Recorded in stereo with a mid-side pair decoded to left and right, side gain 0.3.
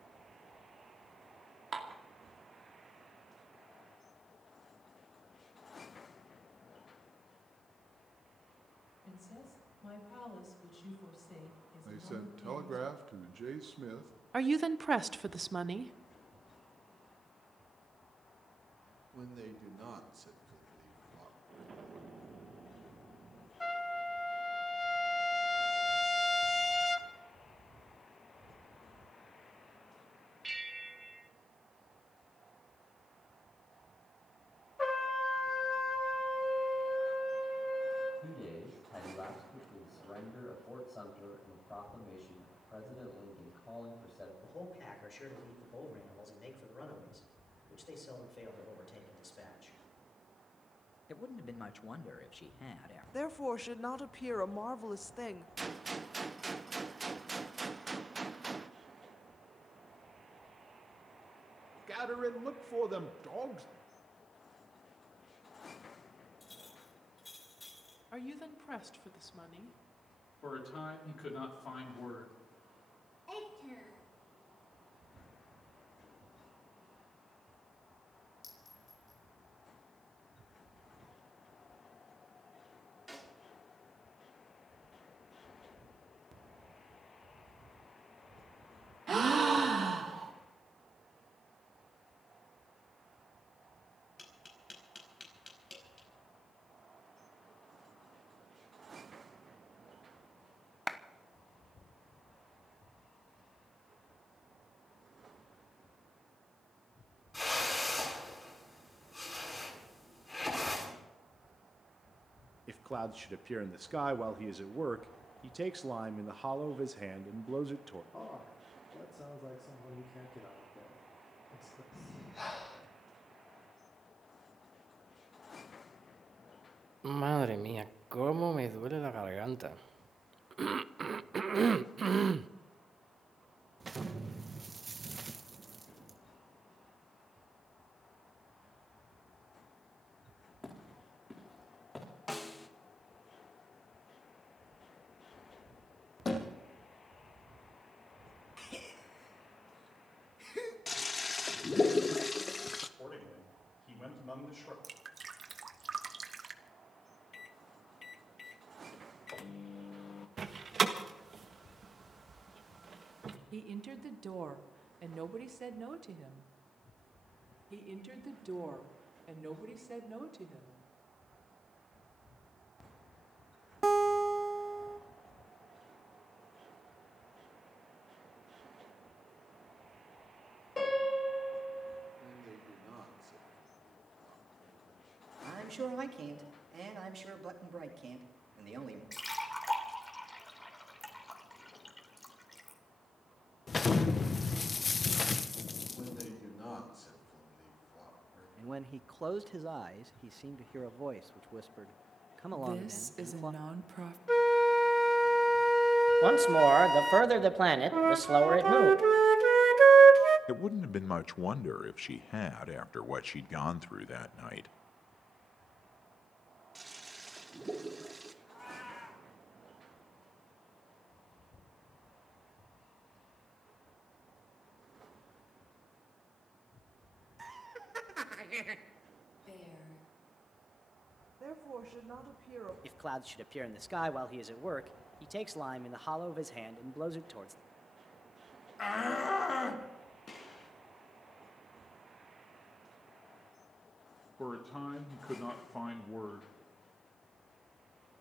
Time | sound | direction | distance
1.7 | dishes clattering | 50° right | 2.5 m
9.0 | a woman speaking | 55° left | 8.5 m
11.8 | a man speaking | 70° right | 1.2 m
14.3 | a woman speaking | 45° right | 0.9 m
19.1 | a man speaking | 60° right | 2.5 m
21.5 | an explosion | 55° right | 1.8 m
23.6 | a trumpet | 25° left | 1.5 m
30.4 | a bell | 15° right | 1.3 m
34.8 | a trumpet | 35° left | 7 m
38.2 | a man speaking | 25° left | 8 m
44.4 | a man speaking | 50° left | 7 m
51.1 | a man speaking | 45° left | 1.7 m
53.1 | a woman speaking | 25° left | 0.7 m
55.6 | a gunshot | 35° right | 0.9 m
61.9 | a man speaking | 35° right | 1.0 m
66.4 | a clink | 35° left | 9.5 m
68.1 | a woman speaking | 25° left | 2 m
70.4 | a man speaking | 65° left | 5 m
73.3 | a child speaking | 10° left | 3.5 m
78.4 | a clink | 60° left | 4.5 m
83.1 | a snare drum | 5° right | 4 m
89.1 | a gasp | 65° right | 2.5 m
94.2 | tapping | 45° left | 5 m
100.9 | a clap | 20° left | 1.0 m
107.3 | a whoosh | 25° left | 8 m
112.7 | a man speaking | 30° right | 0.7 m
118.1 | a man speaking | 25° left | 3 m
121.9 | breathing | 40° left | 2.5 m
127.0 | a cough | 55° right | 0.7 m
133.8 | an explosion | 45° right | 1.6 m
140.6 | footsteps | 30° left | 8.5 m
142.3 | a snare drum | 25° left | 1.5 m
146.2 | a thud | 60° left | 5 m
148.6 | a gasp | 20° left | 1.8 m
150.9 | a toilet flushing | 45° left | 0.9 m
153.0 | a man speaking | 30° left | 6.5 m
154.8 | dripping | 55° right | 1.3 m
157.3 | a microwave | 55° left | 0.8 m
160.4 | a door slam | 60° right | 1.6 m
163.5 | a woman speaking | 60° right | 1.4 m
167.7 | a woman speaking | 30° right | 3.5 m
173.8 | a guitar | 30° right | 0.9 m
180.8 | a piano | 40° left | 6.5 m
182.2 | a man speaking | 65° right | 4 m
185.4 | a man speaking | 60° right | 3 m
189.1 | a splash | 15° left | 3 m
193.7 | an explosion | 55° left | 1.4 m
195.9 | a man speaking | 25° left | 8 m
198.6 | a man speaking | 35° right | 0.6 m
202.5 | a woman speaking | 55° right | 1.6 m
204.3 | a flute | 5° left | 1.1 m
206.2 | a man speaking | 50° right | 1.3 m
207.9 | a flute | 55° right | 0.9 m
210.5 | a man speaking | 65° left | 0.5 m
216.8 | a toilet flushing | 30° right | 1.0 m
218.4 | a cat meowing | 40° left | 4.5 m
227.4 | laughter | 35° right | 1.6 m
229.4 | a woman speaking | 50° left | 9.5 m
231.4 | a woman speaking | 60° right | 1.4 m
232.8 | a man speaking | 5° right | 0.9 m
238.8 | a shout | 55° left | 2.5 m
240.3 | a gunshot | 60° left | 8.5 m
244.4 | a man speaking | 20° left | 1.7 m